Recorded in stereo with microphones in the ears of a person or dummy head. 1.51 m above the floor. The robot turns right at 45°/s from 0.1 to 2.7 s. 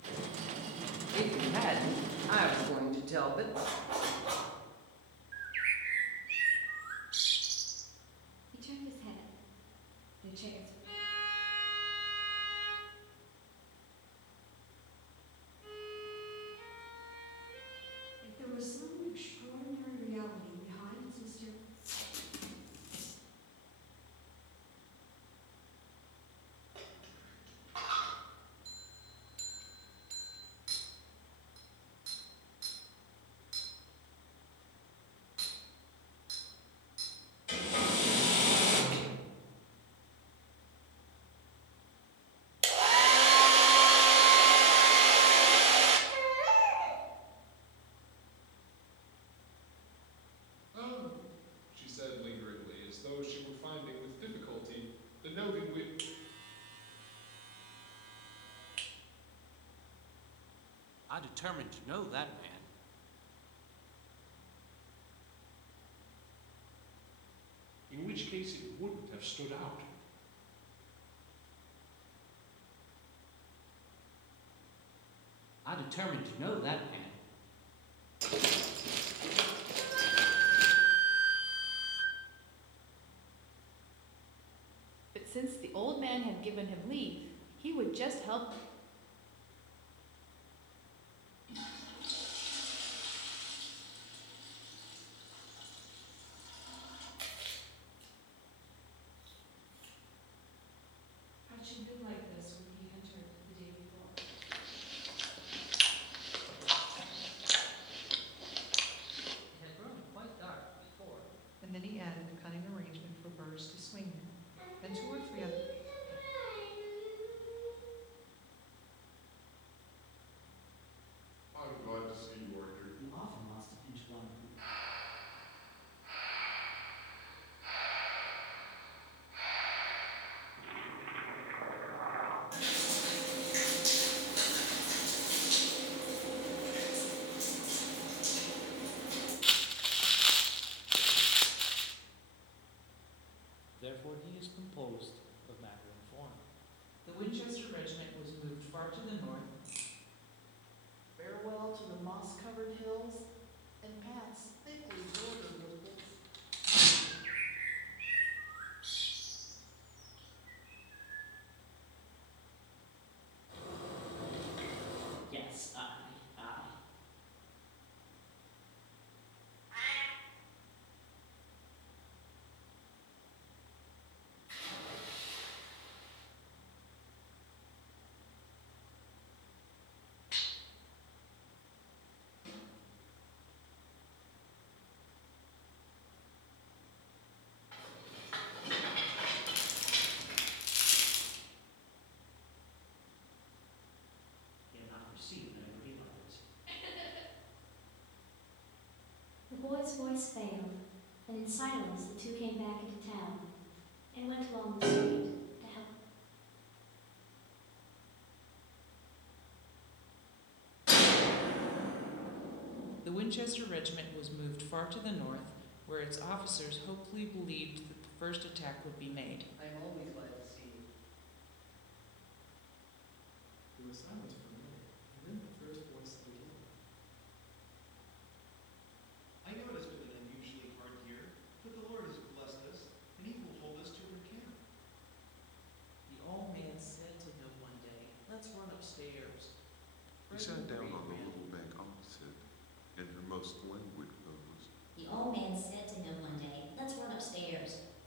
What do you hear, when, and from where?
1.1 s a woman speaking: 165° left, 0.8 m; by 3.4 s 125° right, 0.8 m
3.5 s a zipper: 30° right (ahead or behind), 1.6 m
5.3 s a bird: 65° right (ahead or behind), 1.0 m
8.5 s a woman speaking: 75° right (ahead or behind), 1.1 m
10.8 s a violin: 15° left (ahead or behind), 1.8 m
15.6 s a violin: centre (ahead or behind), 0.9 m
18.2 s a woman speaking: 5° left (ahead or behind), 2.5 m
21.6 s tape being pulled: 75° left (ahead or behind), 0.9 m
26.8 s a dropped coin: 30° right (ahead or behind), 1.8 m
28.6 s a bell: 45° right (ahead or behind), 2.5 m
30.7 s a clink: 65° right (ahead or behind), 2 m
37.5 s a hair dryer: 50° left (ahead or behind), 3 m
38.9 s a thud: 45° right (ahead or behind), 1.9 m
42.6 s a hair dryer: 30° right (ahead or behind), 0.5 m
46.1 s a baby crying: 30° right (ahead or behind), 1.2 m
50.7 s a man speaking: 55° right (ahead or behind), 1.5 m
56.0 s a buzzer: 40° right (ahead or behind), 0.5 m
61.1 s a man speaking: 75° right (ahead or behind), 0.5 m
67.9 s a man speaking: 40° right (ahead or behind), 0.9 m
75.7 s a man speaking: 20° left (ahead or behind), 0.8 m
78.2 s a rattle: 50° right (ahead or behind), 0.7 m
79.8 s a flute: 65° right (ahead or behind), 0.6 m
85.2 s a woman speaking: 35° right (ahead or behind), 0.7 m
88.5 s a snare drum: 60° left (ahead or behind), 1.9 m
91.5 s a toilet flushing: 45° left (ahead or behind), 2.5 m
97.2 s chewing: 25° right (ahead or behind), 1.1 m
101.5 s a woman speaking: 30° right (ahead or behind), 3 m
104.2 s chewing: centre (ahead or behind), 0.8 m
109.5 s a man speaking: 15° right (ahead or behind), 1.1 m
111.6 s a woman speaking: centre (ahead or behind), 1.0 m
114.6 s singing: 10° right (ahead or behind), 2.5 m
121.5 s a man speaking: 55° left (ahead or behind), 2.5 m
123.0 s a man speaking: 35° left (ahead or behind), 3 m
124.6 s breathing: 50° right (ahead or behind), 2.0 m
130.6 s boiling: 65° right (ahead or behind), 1.3 m
132.5 s dripping: 35° right (ahead or behind), 3 m
139.4 s crumpling: 5° left (ahead or behind), 0.5 m
143.8 s a man speaking: 35° left (ahead or behind), 0.5 m
147.1 s a woman speaking: 20° left (ahead or behind), 2 m
149.7 s a crack: 35° right (ahead or behind), 0.7 m
151.2 s a woman speaking: 15° right (ahead or behind), 1.7 m
154.9 s tearing paper: 15° right (ahead or behind), 1.3 m
157.0 s a bird: 30° right (ahead or behind), 1.3 m
163.5 s a zipper: 50° left (ahead or behind), 3 m
165.3 s a man speaking: 5° right (ahead or behind), 3 m
169.7 s a cat meowing: 65° right (ahead or behind), 1.6 m
174.5 s a splash: 10° left (ahead or behind), 3.5 m
180.3 s dishes clattering: 45° left (ahead or behind), 0.9 m
182.4 s a snare drum: 50° left (ahead or behind), 3 m
187.7 s a rattle: 10° left (ahead or behind), 4 m
189.5 s a crack: 85° left, 1.1 m
194.7 s a man speaking: 55° left (ahead or behind), 1.8 m
196.7 s laughter: 35° left (ahead or behind), 2 m
199.5 s a woman speaking: 25° left (ahead or behind), 2 m
204.8 s a piano: 25° right (ahead or behind), 2 m
210.9 s a gunshot: 75° left (ahead or behind), 2.0 m
213.1 s a woman speaking: 45° left (ahead or behind), 0.8 m
219.6 s a man speaking: 15° right (ahead or behind), 3 m
223.8 s a man speaking: 65° left (ahead or behind), 1.9 m
229.4 s a man speaking: 40° left (ahead or behind), 2 m
236.1 s a woman speaking: 60° left (ahead or behind), 0.7 m
240.3 s a man speaking: 80° left, 0.7 m
245.0 s a woman speaking: 45° left (ahead or behind), 2 m